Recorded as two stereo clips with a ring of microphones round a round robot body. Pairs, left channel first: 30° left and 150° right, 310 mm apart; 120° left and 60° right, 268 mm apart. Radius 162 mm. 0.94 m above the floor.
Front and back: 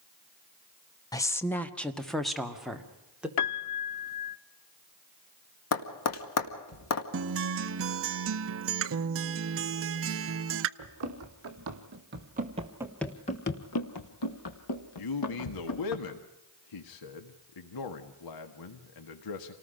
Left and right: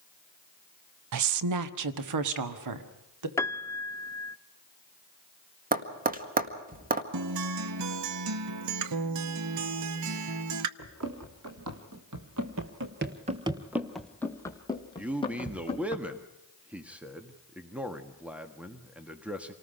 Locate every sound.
1.1 s a woman speaking: 50° right, 0.9 m; by 3.3 s 65° right, 2 m
3.4 s a piano: 45° left, 0.6 m
5.7 s tapping: 5° right, 1.9 m
7.1 s a guitar: 100° right, 0.7 m
10.8 s running footsteps: 110° right, 3 m; by 16.0 s 55° left, 3.5 m
15.0 s a man speaking: 25° left, 1.7 m